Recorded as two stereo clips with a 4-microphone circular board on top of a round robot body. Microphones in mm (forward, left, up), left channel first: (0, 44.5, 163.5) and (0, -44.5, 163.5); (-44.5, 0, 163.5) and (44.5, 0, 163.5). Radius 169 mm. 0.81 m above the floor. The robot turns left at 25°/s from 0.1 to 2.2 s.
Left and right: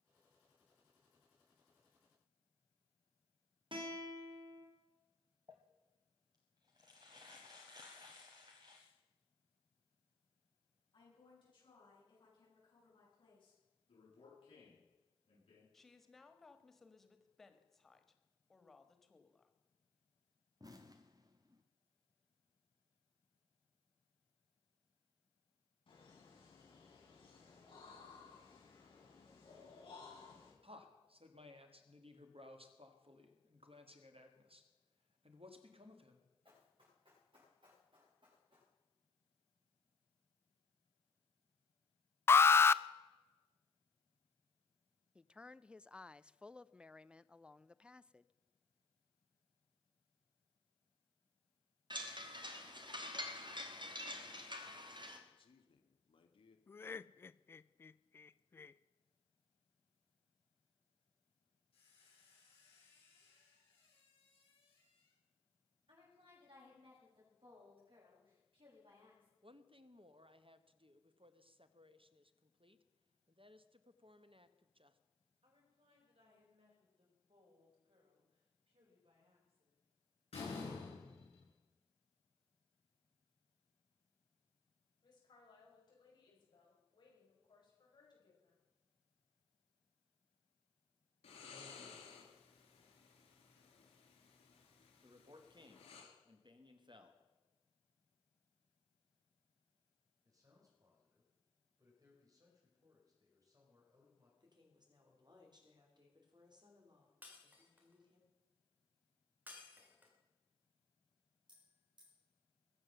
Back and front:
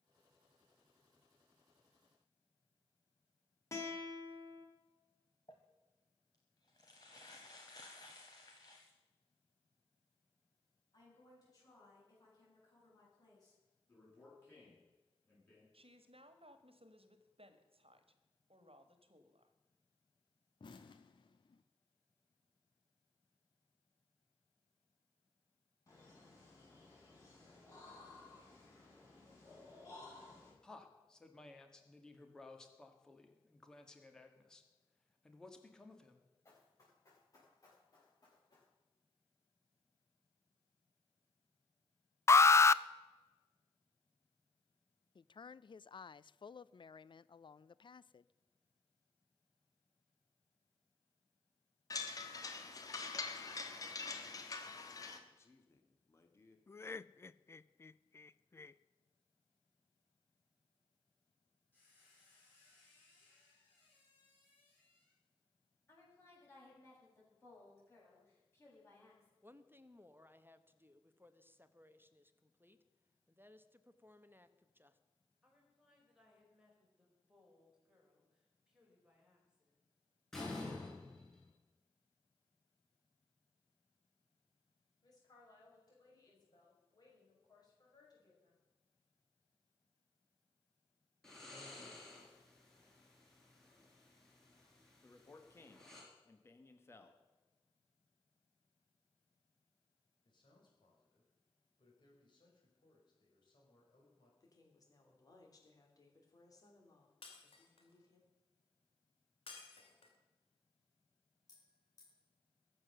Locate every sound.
3.7 s a guitar: 125° right, 2.5 m
5.5 s crumpling: 135° right, 0.7 m
10.9 s a woman speaking: 130° left, 8.5 m
13.9 s a man speaking: 115° left, 10 m
15.7 s a woman speaking: 5° left, 1.5 m
20.6 s an explosion: 140° right, 0.7 m
25.9 s laughter: 120° left, 8 m
30.6 s a man speaking: 95° right, 1.9 m
36.5 s running footsteps: 120° right, 8 m; by 38.7 s 125° right, 6.5 m
42.3 s an alarm: 140° left, 0.6 m
45.1 s a woman speaking: 165° right, 0.5 m
51.9 s a chime: 130° right, 1.4 m
55.3 s a man speaking: 120° left, 1.8 m
56.7 s laughter: 140° left, 0.6 m
61.7 s a squeak: 110° left, 8 m
65.9 s a woman speaking: 115° right, 8 m
69.4 s a woman speaking: 70° right, 1.0 m
75.4 s a woman speaking: 85° right, 4.5 m
80.3 s a door slam: 95° left, 8.5 m
85.0 s a woman speaking: 135° left, 6 m
91.2 s snoring: 95° left, 3 m
95.0 s a man speaking: 120° right, 1.8 m
100.2 s a man speaking: 145° right, 5 m
104.4 s a woman speaking: 130° right, 3.5 m
107.2 s breaking glass: 160° right, 2.5 m
111.5 s a bell: 130° right, 4.5 m